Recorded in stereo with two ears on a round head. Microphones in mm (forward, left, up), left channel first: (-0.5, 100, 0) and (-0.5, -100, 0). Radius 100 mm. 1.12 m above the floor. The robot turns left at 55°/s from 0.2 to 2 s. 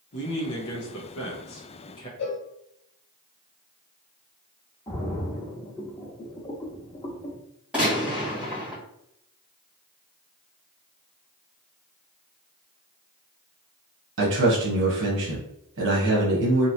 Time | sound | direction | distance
0.1 | a man speaking | 120° left | 1.0 m
2.2 | a cowbell | 55° left (ahead or behind) | 0.7 m
4.9 | a splash | 20° left (ahead or behind) | 0.8 m
7.7 | a gunshot | 5° right (ahead or behind) | 1.7 m
14.2 | a man speaking | 60° right (ahead or behind) | 1.0 m